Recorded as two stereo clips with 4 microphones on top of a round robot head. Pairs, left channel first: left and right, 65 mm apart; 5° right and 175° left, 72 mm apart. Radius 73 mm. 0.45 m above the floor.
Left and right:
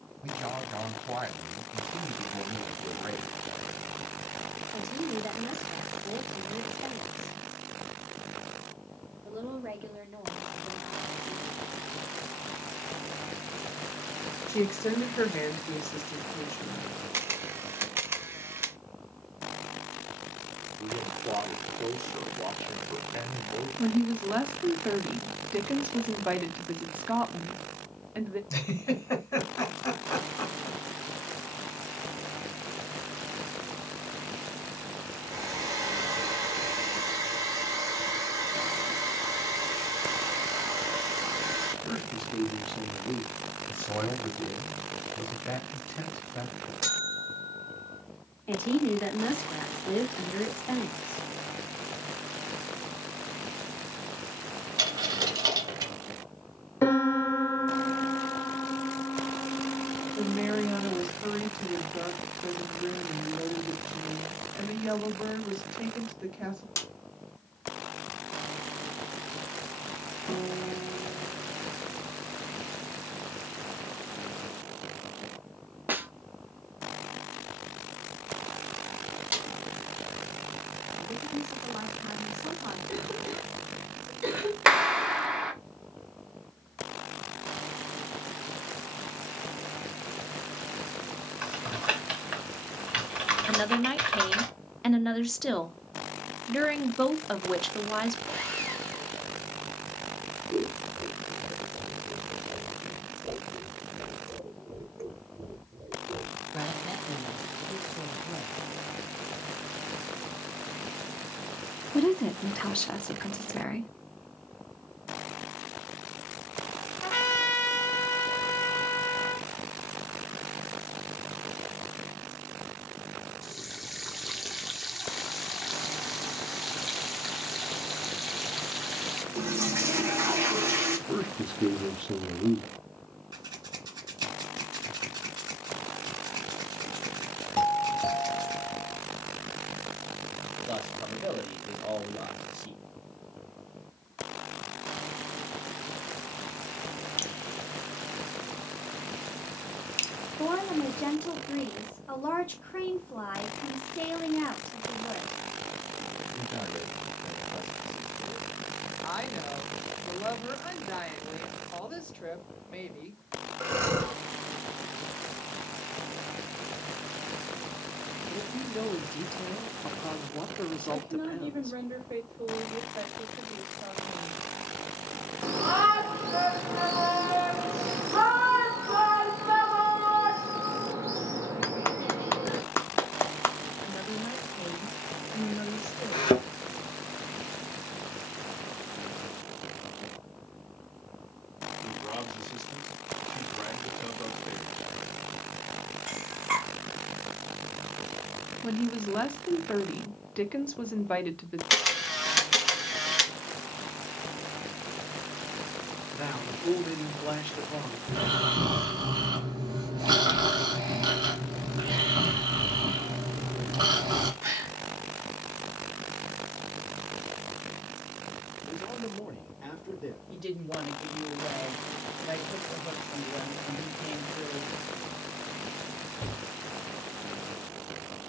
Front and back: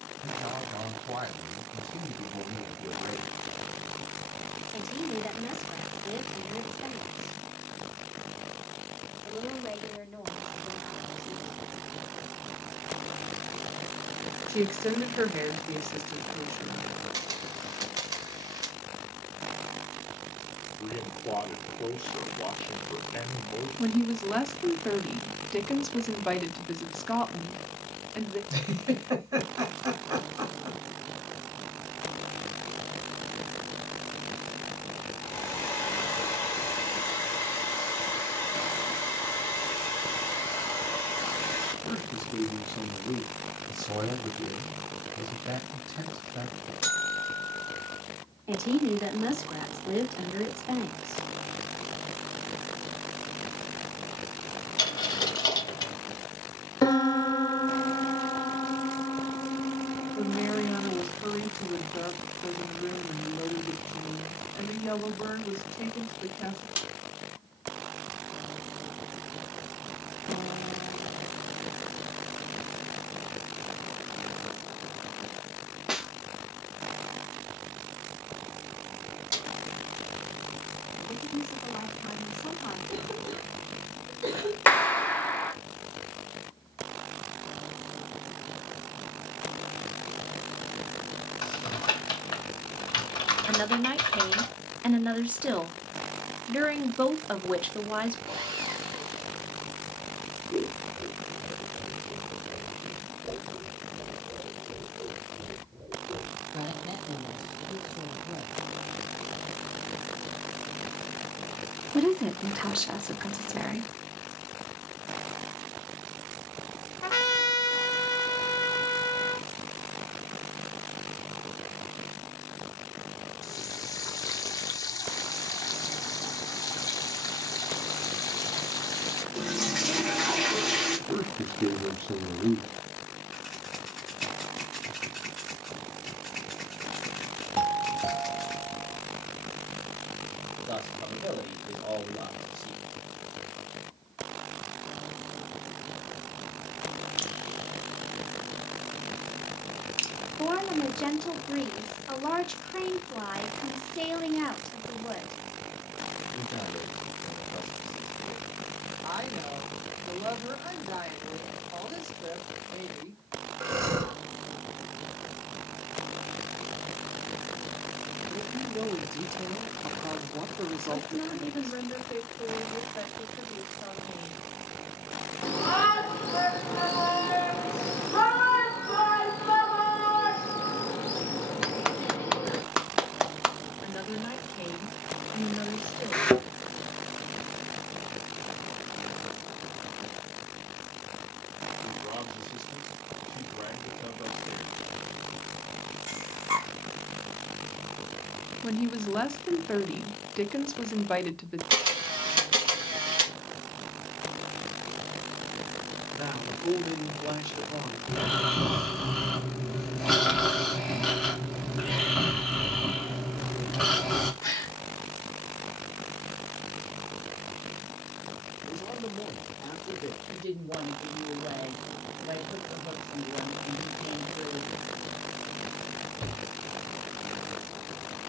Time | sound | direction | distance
0.2 | a man speaking | 160° right | 3 m
4.7 | a woman speaking | 100° right | 1.7 m
9.2 | a woman speaking | 80° right | 1.1 m
14.5 | a woman speaking | 130° left | 1.3 m
17.1 | a camera shutter | 145° right | 0.6 m
20.8 | a man speaking | 60° right | 1.1 m
23.8 | a woman speaking | 90° right | 0.8 m
28.5 | a giggle | 135° left | 1.7 m
35.2 | a hair dryer | 60° right | 1.9 m
41.8 | a man speaking | 5° left | 1.9 m
43.7 | a man speaking | 150° left | 2.5 m
46.8 | a buzzer | 65° right | 1.4 m
48.5 | a woman speaking | 140° left | 1.8 m
54.8 | a dropped coin | 50° right | 0.6 m
56.8 | a piano | 35° left | 0.5 m
60.1 | a woman speaking | 25° right | 1.4 m
66.8 | a snare drum | 115° left | 1.4 m
70.3 | a guitar | 160° left | 1.9 m
75.9 | a snare drum | 110° right | 0.7 m
79.3 | a snare drum | 155° right | 3 m
81.0 | a woman speaking | 50° right | 2.0 m
82.9 | a cough | 145° right | 2.5 m
84.7 | a clap | 25° right | 1.1 m
91.4 | typing on a keyboard | 15° right | 1.1 m
93.5 | a woman speaking | 170° left | 0.9 m
98.3 | sawing | 160° left | 2.5 m
100.5 | scissors | 130° right | 1.0 m
106.5 | a man speaking | 175° right | 2.5 m
111.9 | a woman speaking | 125° left | 0.7 m
117.0 | a trumpet | 35° left | 1.0 m
123.4 | a running tap | straight ahead | 0.6 m
129.3 | a toilet flushing | 105° right | 1.3 m
131.1 | a man speaking | 150° right | 0.8 m
133.3 | scissors | 95° right | 1.3 m
137.6 | a doorbell | 145° left | 1.6 m
140.7 | a man speaking | 150° right | 2.5 m
147.2 | dripping | 125° left | 0.7 m
150.4 | a woman speaking | 65° left | 1.3 m
156.3 | a man speaking | 20° right | 1.1 m
159.0 | a woman speaking | 160° left | 1.5 m
163.6 | breathing | 140° right | 2 m
168.3 | a man speaking | 150° left | 1.0 m
170.9 | a woman speaking | 55° right | 1.9 m
175.4 | a shout | 55° right | 2.0 m
181.6 | a clap | 105° left | 0.8 m
183.8 | a woman speaking | 50° left | 1.6 m
186.1 | a thud | 70° left | 0.7 m
191.8 | a man speaking | 175° left | 2.5 m
196.1 | breathing | 160° right | 2.5 m
198.6 | a woman speaking | 60° left | 0.8 m
201.7 | a camera shutter | 175° right | 1.8 m
206.1 | a man speaking | 155° left | 2.5 m
208.1 | snoring | 90° right | 1.2 m
214.4 | a gasp | 45° right | 1.4 m
218.7 | a man speaking | 25° left | 1.5 m
220.3 | a woman speaking | 175° right | 2.5 m
226.2 | a shout | 140° left | 1.4 m